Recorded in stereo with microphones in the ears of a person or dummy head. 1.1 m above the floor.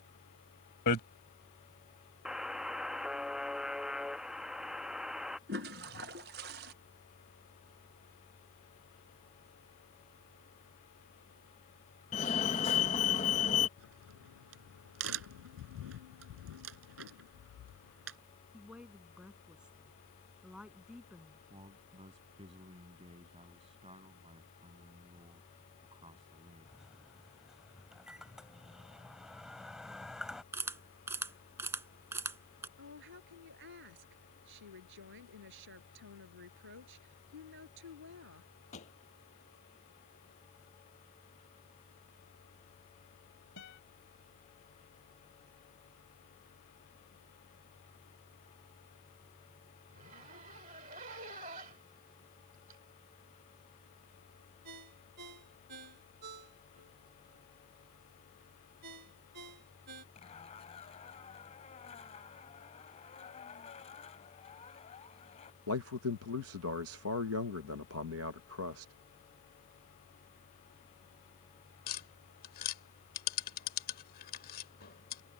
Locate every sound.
0.9 s hammering: 60° left (ahead or behind)
2.2 s a buzzer: 5° right (ahead or behind)
5.5 s a toilet flushing: 50° right (ahead or behind)
12.1 s a fire alarm: 35° left (ahead or behind)
13.8 s a crack: 80° right
18.5 s a woman speaking: 5° right (ahead or behind)
21.5 s a man speaking: 25° right (ahead or behind)
26.6 s a microwave: 5° right (ahead or behind)
30.5 s a camera shutter: 15° right (ahead or behind)
32.8 s a woman speaking: 65° right (ahead or behind)
38.7 s a pop: 45° left (ahead or behind)
43.6 s a guitar: 65° left (ahead or behind)
49.9 s a zipper: 45° right (ahead or behind)
54.6 s a ringtone: 60° right (ahead or behind)
60.1 s a zipper: 30° left (ahead or behind)
65.7 s a man speaking: 70° right (ahead or behind)
71.9 s tapping: 55° left (ahead or behind)